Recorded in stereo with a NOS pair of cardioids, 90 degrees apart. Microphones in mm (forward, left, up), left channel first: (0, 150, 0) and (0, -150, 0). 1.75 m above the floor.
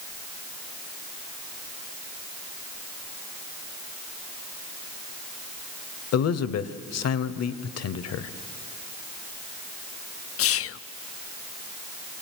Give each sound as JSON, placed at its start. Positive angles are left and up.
{"t": 6.1, "sound": "a man speaking", "azimuth_deg": 55, "distance_m": 1.1}
{"t": 10.4, "sound": "whispering", "azimuth_deg": 55, "distance_m": 0.5}